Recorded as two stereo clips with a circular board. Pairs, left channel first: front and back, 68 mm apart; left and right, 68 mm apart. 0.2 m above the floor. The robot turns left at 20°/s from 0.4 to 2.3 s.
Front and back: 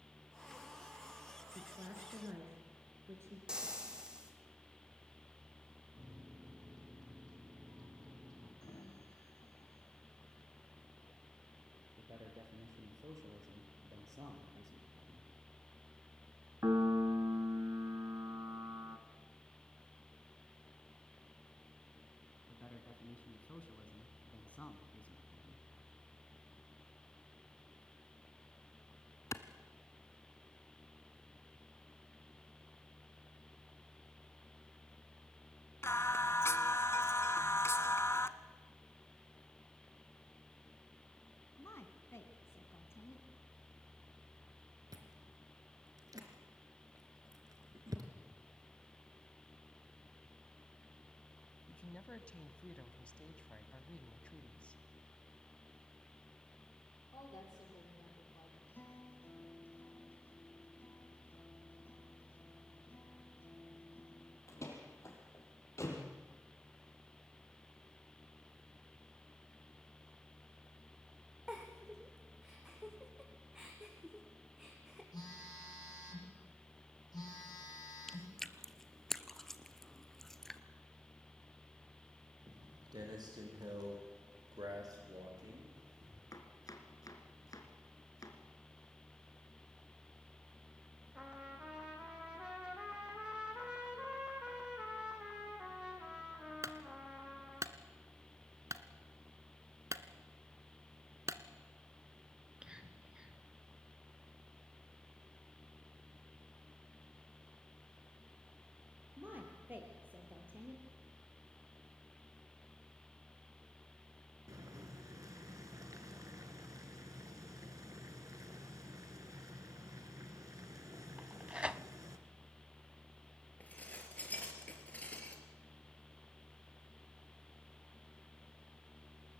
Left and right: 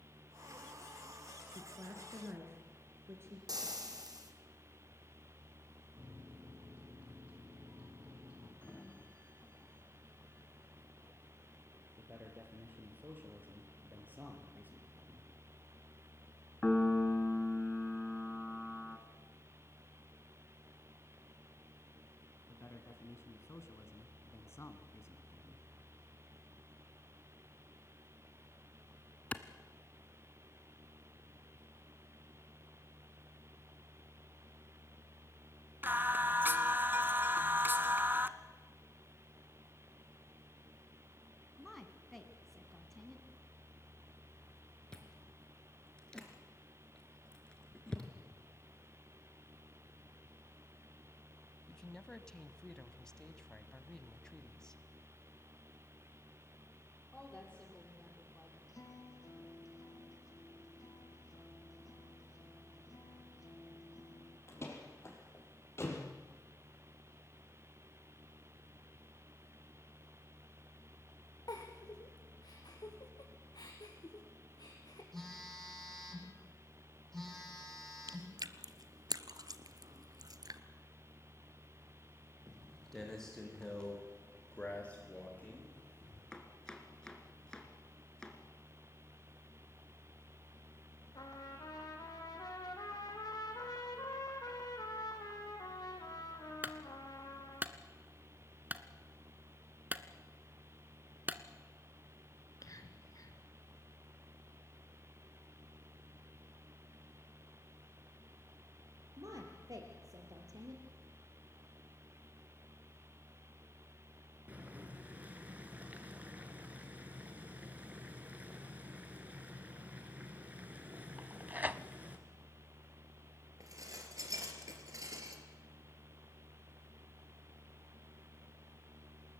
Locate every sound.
1.6 s a woman speaking: 120° right, 3 m; by 3.4 s 135° right, 3 m
3.5 s frying: 100° right, 2.5 m
6.0 s a microwave: 155° right, 7.5 m
8.6 s a sliding door: 20° left, 3.5 m
12.0 s a man speaking: 150° right, 4 m
16.6 s a piano: 165° left, 2 m
22.5 s a man speaking: 65° left, 1.9 m
29.3 s a clap: 25° left, 1.3 m
35.8 s singing: 40° right, 0.9 m
41.6 s a woman speaking: 5° left, 1.7 m
44.9 s chewing: 165° left, 3 m
51.7 s a man speaking: 30° left, 1.0 m
57.1 s a woman speaking: 15° left, 7.5 m
58.7 s a guitar: 60° left, 4 m
64.5 s a door slam: 40° left, 4.5 m
71.5 s a giggle: 95° left, 4 m
75.1 s a phone buzzing: 5° left, 8.5 m
78.1 s chewing: 85° right, 1.0 m
82.5 s footsteps: 175° left, 6.5 m; by 86.2 s 150° left, 7 m
86.3 s chopping: 10° left, 2 m
91.2 s a trumpet: 100° left, 3 m
96.6 s a clunk: 150° right, 1.1 m
102.6 s whispering: 105° left, 3 m
109.2 s a woman speaking: 120° right, 4.5 m
114.5 s boiling: 155° right, 1.9 m
121.2 s tearing paper: 125° right, 0.7 m
123.6 s dishes clattering: 65° right, 3 m